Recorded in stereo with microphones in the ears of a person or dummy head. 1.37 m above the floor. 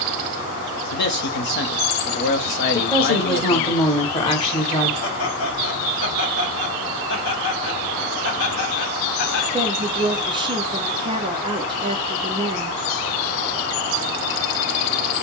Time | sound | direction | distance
0.9 | a man speaking | 55° left (ahead or behind) | 0.6 m
2.7 | a woman speaking | 30° left (ahead or behind) | 1.3 m
5.0 | laughter | 75° left (ahead or behind) | 1.5 m
9.5 | a woman speaking | 25° right (ahead or behind) | 0.5 m